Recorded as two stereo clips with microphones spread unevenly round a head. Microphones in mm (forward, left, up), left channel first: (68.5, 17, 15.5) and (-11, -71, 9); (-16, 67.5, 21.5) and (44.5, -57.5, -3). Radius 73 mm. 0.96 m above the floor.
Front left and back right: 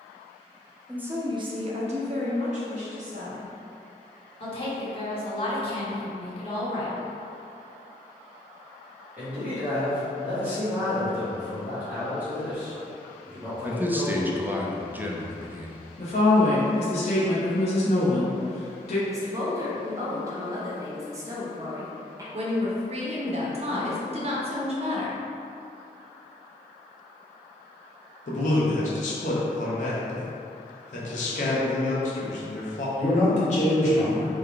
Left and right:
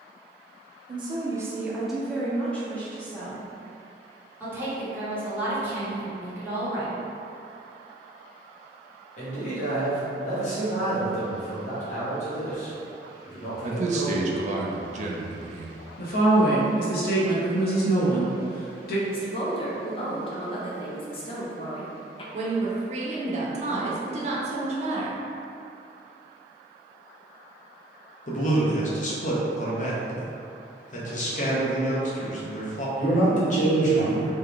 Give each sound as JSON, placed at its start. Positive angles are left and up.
{"t": 0.9, "sound": "a woman speaking", "azimuth_deg": -55, "distance_m": 0.5}
{"t": 4.4, "sound": "a woman speaking", "azimuth_deg": 10, "distance_m": 1.6}
{"t": 9.2, "sound": "a man speaking", "azimuth_deg": 155, "distance_m": 1.5}
{"t": 13.6, "sound": "a man speaking", "azimuth_deg": -60, "distance_m": 0.6}
{"t": 16.0, "sound": "a woman speaking", "azimuth_deg": 95, "distance_m": 0.8}
{"t": 19.1, "sound": "a woman speaking", "azimuth_deg": 170, "distance_m": 0.8}
{"t": 22.3, "sound": "a woman speaking", "azimuth_deg": -105, "distance_m": 0.9}
{"t": 28.3, "sound": "a man speaking", "azimuth_deg": 80, "distance_m": 1.0}
{"t": 33.0, "sound": "a man speaking", "azimuth_deg": 80, "distance_m": 1.6}